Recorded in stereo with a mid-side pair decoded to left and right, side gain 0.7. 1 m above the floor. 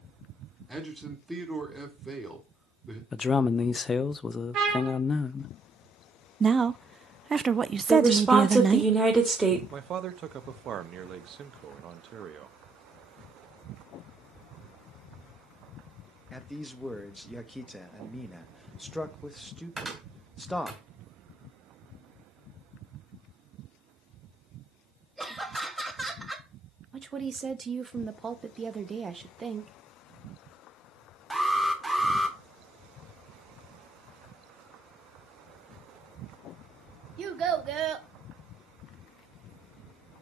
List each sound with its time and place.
0.7 s a man speaking: 5° right, 2.5 m
3.1 s a man speaking: 25° left, 0.6 m
4.5 s a trumpet: 50° right, 1.8 m
6.4 s a woman speaking: 25° right, 0.6 m
7.9 s a woman speaking: 15° right, 2.5 m
9.7 s a man speaking: 45° right, 0.8 m
16.3 s a man speaking: 5° left, 1.0 m
19.8 s a cupboard door: 10° right, 2.5 m
25.2 s laughter: 15° right, 1.5 m
26.9 s a woman speaking: 25° right, 1.1 m
31.3 s an alarm: 10° right, 1.8 m
37.2 s a child speaking: 45° right, 1.5 m